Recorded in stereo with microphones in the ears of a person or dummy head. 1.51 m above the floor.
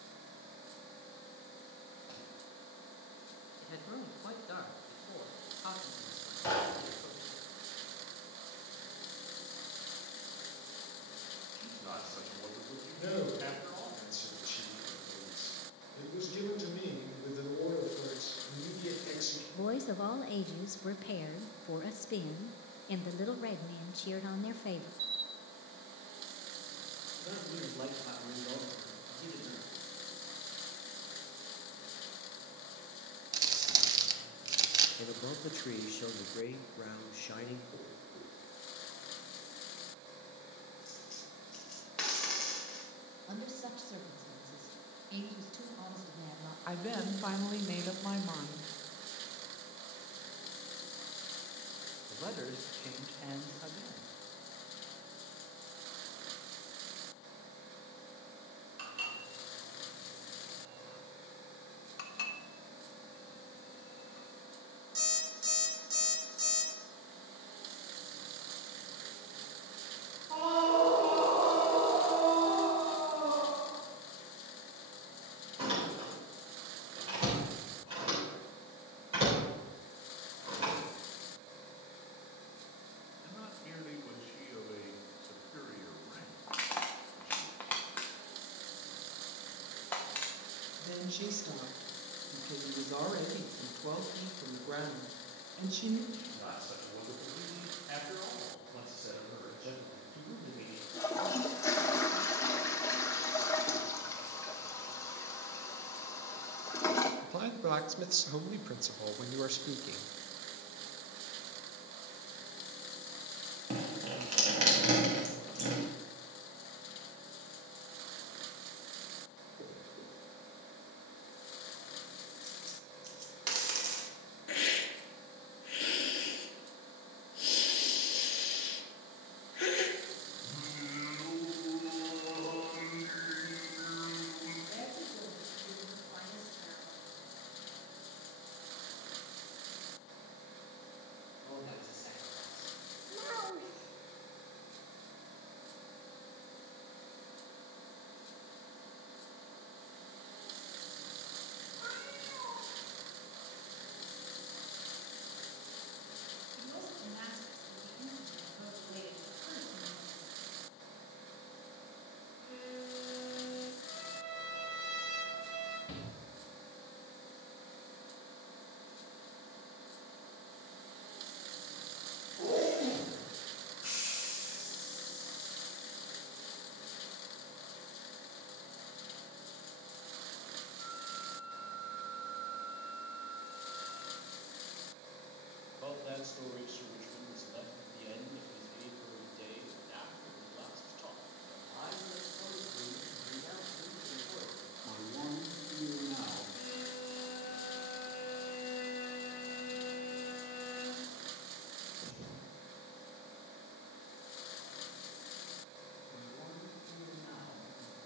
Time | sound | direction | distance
2.1 | a thud | 25° right (ahead or behind) | 3.5 m
3.6 | a man speaking | 70° left (ahead or behind) | 1.0 m
6.4 | knocking | 15° left (ahead or behind) | 2 m
11.6 | a man speaking | 15° right (ahead or behind) | 2 m
13.0 | a man speaking | 65° left (ahead or behind) | 2.0 m
19.5 | a woman speaking | 55° left (ahead or behind) | 0.5 m
25.0 | a camera shutter | 50° right (ahead or behind) | 4 m
27.2 | a man speaking | 55° right (ahead or behind) | 2.5 m
33.3 | crumpling | 25° right (ahead or behind) | 0.7 m
35.0 | a man speaking | 55° left (ahead or behind) | 0.5 m
37.7 | a dropped coin | 5° left (ahead or behind) | 2 m
43.3 | a woman speaking | 30° right (ahead or behind) | 1.0 m
46.7 | a woman speaking | 5° left (ahead or behind) | 0.8 m
52.1 | a man speaking | 10° right (ahead or behind) | 0.8 m
58.8 | dishes clattering | 55° right (ahead or behind) | 4 m
62.0 | dishes clattering | 60° left (ahead or behind) | 0.9 m
65.0 | an alarm clock | 70° right (ahead or behind) | 3.5 m
70.3 | a scream | 35° right (ahead or behind) | 3 m
75.6 | a door slam | 30° right (ahead or behind) | 3.5 m
83.2 | a man speaking | 5° left (ahead or behind) | 1.5 m
86.5 | crushing | 10° left (ahead or behind) | 1.0 m
90.8 | a woman speaking | 70° right (ahead or behind) | 1.6 m
96.1 | a man speaking | 70° right (ahead or behind) | 1.6 m
100.9 | a toilet flushing | 15° left (ahead or behind) | 0.7 m
107.2 | a man speaking | 65° right (ahead or behind) | 0.7 m
113.7 | dripping | 40° right (ahead or behind) | 1.6 m
119.6 | a dropped coin | 50° right (ahead or behind) | 1.9 m
124.5 | a hiss | 80° left | 0.9 m
130.4 | singing | 30° left (ahead or behind) | 1.6 m
134.7 | a woman speaking | 45° left (ahead or behind) | 2 m
141.4 | a man speaking | 25° left (ahead or behind) | 3 m
143.1 | a child speaking | 15° right (ahead or behind) | 0.6 m
151.8 | a cat meowing | 35° right (ahead or behind) | 5 m
156.6 | a woman speaking | 80° right | 1.9 m
162.4 | a violin | 5° left (ahead or behind) | 1.1 m
163.8 | a trumpet | 70° right (ahead or behind) | 2.5 m
165.9 | a shout | 35° left (ahead or behind) | 2.5 m
172.4 | a zipper | 65° right (ahead or behind) | 4 m
173.8 | a hiss | 15° right (ahead or behind) | 1.9 m
180.8 | a flute | 40° left (ahead or behind) | 3 m
185.7 | a man speaking | 15° right (ahead or behind) | 2.5 m
191.7 | a man speaking | 35° right (ahead or behind) | 3 m
194.8 | a man speaking | 35° right (ahead or behind) | 2.5 m
196.5 | a violin | 50° left (ahead or behind) | 0.8 m
202.0 | a thud | 40° right (ahead or behind) | 2 m
206.1 | a man speaking | 30° left (ahead or behind) | 2 m